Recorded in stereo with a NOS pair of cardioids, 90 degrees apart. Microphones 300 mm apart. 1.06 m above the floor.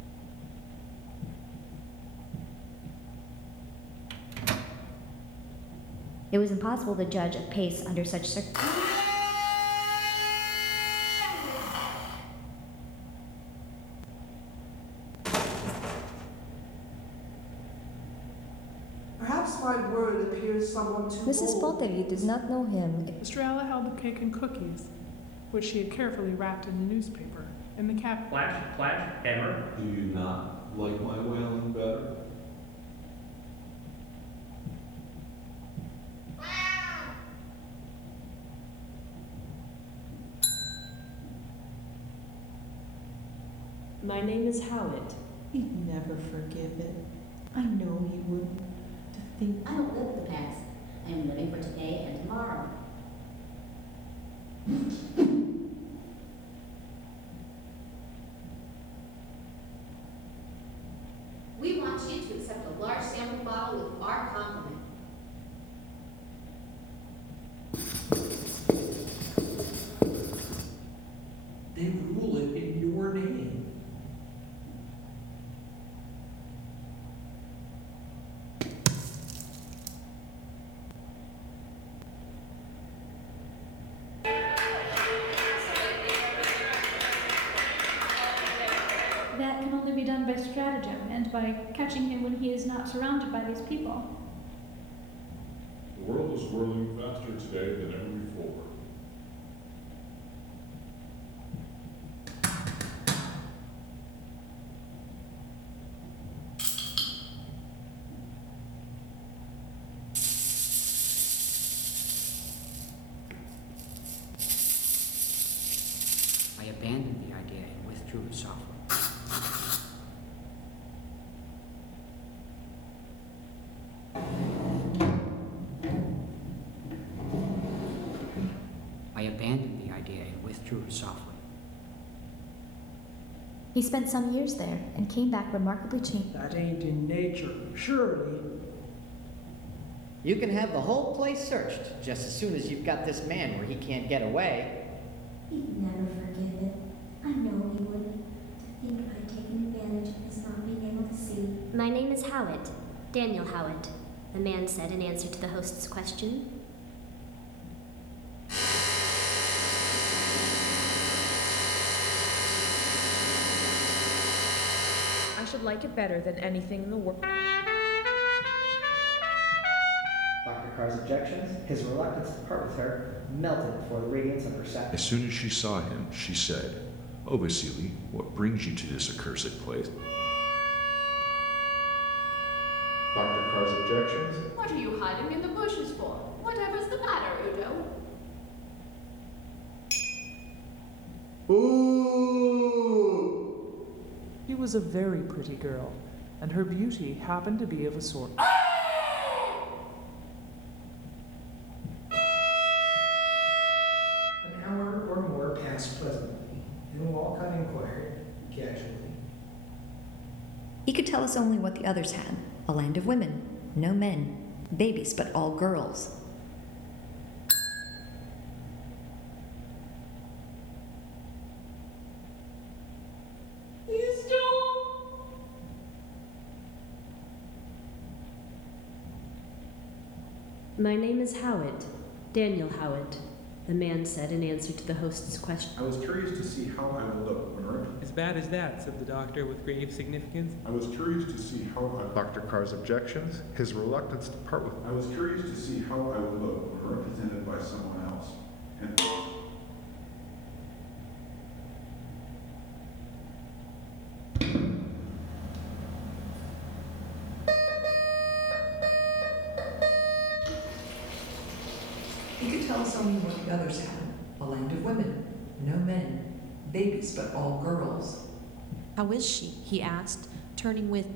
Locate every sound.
4.1 s a microwave: 55° right, 0.6 m
6.3 s a woman speaking: 5° left, 0.5 m
8.5 s a blender: 50° left, 1.2 m
15.2 s an explosion: straight ahead, 0.9 m
19.2 s a woman speaking: 10° left, 3 m
21.3 s a woman speaking: 15° left, 0.7 m
23.2 s a woman speaking: 65° left, 0.8 m
28.3 s a man speaking: 35° right, 2.5 m
29.8 s a man speaking: 15° right, 3 m
36.4 s a cat meowing: straight ahead, 3 m
40.4 s a bell: 20° left, 0.8 m
44.0 s a woman speaking: 20° left, 1.1 m
45.5 s a woman speaking: 25° right, 1.4 m
49.6 s a woman speaking: 50° right, 3 m
54.7 s a whoosh: 5° right, 3 m
61.6 s a woman speaking: 40° right, 3.5 m
67.7 s writing: 5° left, 0.7 m
71.8 s a man speaking: 50° right, 3.5 m
78.6 s a crack: 60° right, 0.6 m
84.2 s a clap: 20° right, 2 m
89.3 s a woman speaking: 25° right, 1.2 m
96.0 s a man speaking: 25° right, 3.5 m
102.3 s a zipper: 35° right, 1.1 m
106.6 s keys jangling: straight ahead, 2.5 m
110.2 s a rattle: 25° right, 0.7 m
116.6 s a man speaking: 50° left, 0.8 m
118.9 s writing: 65° left, 0.7 m
124.2 s a sliding door: 20° left, 1.5 m
129.2 s a man speaking: 65° right, 0.9 m
133.8 s a woman speaking: 10° left, 0.8 m
136.3 s a woman speaking: 70° left, 1.1 m
140.2 s a man speaking: 30° right, 1.0 m
145.5 s a woman speaking: 50° right, 2.5 m
151.7 s a woman speaking: 60° right, 0.9 m
158.5 s a drill: 60° left, 3.5 m
165.4 s a woman speaking: 35° left, 0.5 m
167.2 s a trumpet: 35° left, 0.7 m
170.4 s a man speaking: 20° right, 1.4 m
174.9 s a man speaking: straight ahead, 0.6 m
180.0 s a violin: 65° right, 2.5 m
183.2 s a man speaking: 20° left, 3 m
184.6 s a woman speaking: 65° left, 1.5 m
189.9 s a clink: 35° left, 2.0 m
191.5 s a shout: 45° right, 1.1 m
194.5 s a woman speaking: 10° right, 0.6 m
198.4 s a scream: 5° left, 2.5 m
202.1 s a violin: 30° right, 0.6 m
204.4 s a man speaking: 45° left, 3.5 m
210.9 s a woman speaking: 25° left, 0.6 m
217.5 s a bell: 5° left, 0.8 m
223.9 s crying: 25° left, 2 m
230.8 s a woman speaking: 30° left, 0.5 m
235.8 s a man speaking: 50° right, 2.0 m
238.0 s a man speaking: 40° left, 0.6 m
240.7 s a man speaking: 20° left, 1.5 m
242.2 s a man speaking: 45° left, 0.7 m
244.8 s a man speaking: 35° left, 3 m
249.0 s a snare drum: 35° left, 1.0 m
254.3 s an alarm: 20° right, 1.8 m
260.4 s boiling: 15° left, 3.5 m
262.4 s a woman speaking: 30° right, 4 m
269.0 s a woman speaking: 70° right, 0.5 m